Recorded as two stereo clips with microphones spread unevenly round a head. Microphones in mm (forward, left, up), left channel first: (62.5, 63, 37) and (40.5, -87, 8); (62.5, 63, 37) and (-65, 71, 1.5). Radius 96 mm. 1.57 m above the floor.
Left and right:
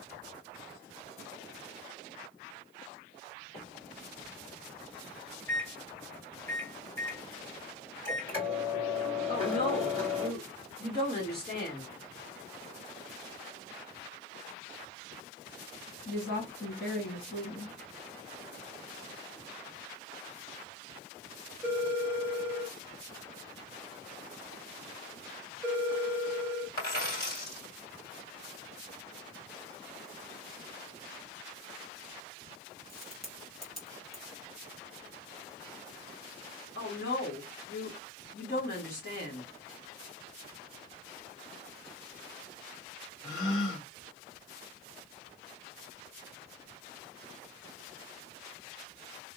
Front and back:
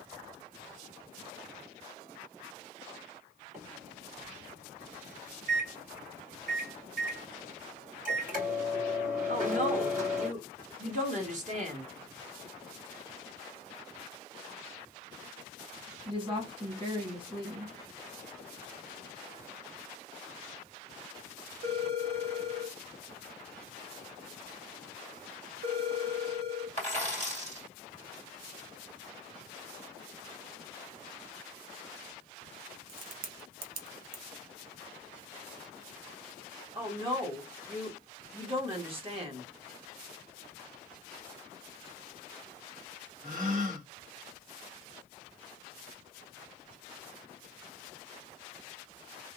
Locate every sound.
3.5 s a microwave: 155° left, 2 m
9.3 s a woman speaking: 145° left, 1.3 m
16.1 s a woman speaking: 120° left, 1.6 m
21.6 s a phone ringing: 170° left, 1.5 m
26.8 s a dropped coin: 145° left, 2.5 m
32.9 s a crack: 170° left, 0.7 m
36.8 s a woman speaking: 130° left, 2 m
43.2 s a gasp: 155° left, 1.6 m